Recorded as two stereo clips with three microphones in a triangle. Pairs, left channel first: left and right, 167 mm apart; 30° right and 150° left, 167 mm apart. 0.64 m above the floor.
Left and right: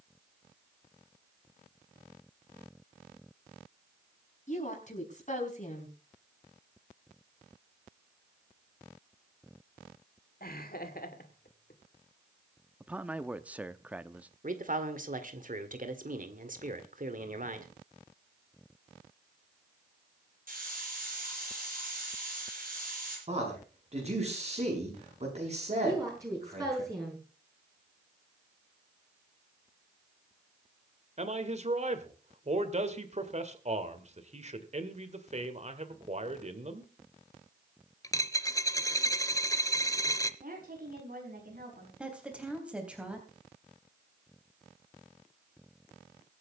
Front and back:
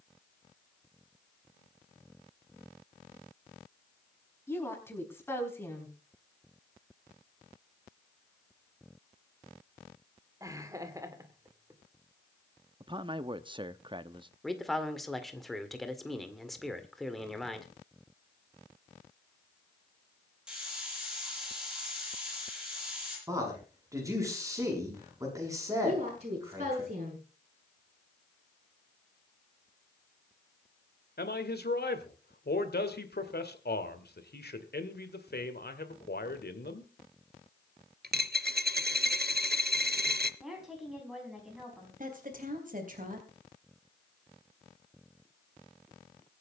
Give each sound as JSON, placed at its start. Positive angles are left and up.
{"t": 4.5, "sound": "a woman speaking", "azimuth_deg": 45, "distance_m": 5.5}
{"t": 10.4, "sound": "laughter", "azimuth_deg": 80, "distance_m": 2.5}
{"t": 12.8, "sound": "a man speaking", "azimuth_deg": -165, "distance_m": 0.7}
{"t": 14.4, "sound": "a man speaking", "azimuth_deg": -120, "distance_m": 2.0}
{"t": 20.5, "sound": "a hiss", "azimuth_deg": -125, "distance_m": 9.5}
{"t": 23.3, "sound": "a man speaking", "azimuth_deg": -140, "distance_m": 7.5}
{"t": 25.8, "sound": "a woman speaking", "azimuth_deg": -160, "distance_m": 6.5}
{"t": 31.2, "sound": "a man speaking", "azimuth_deg": -40, "distance_m": 1.9}
{"t": 38.0, "sound": "a dropped coin", "azimuth_deg": 160, "distance_m": 0.8}
{"t": 40.4, "sound": "a woman speaking", "azimuth_deg": -125, "distance_m": 6.0}
{"t": 42.0, "sound": "a woman speaking", "azimuth_deg": -175, "distance_m": 3.0}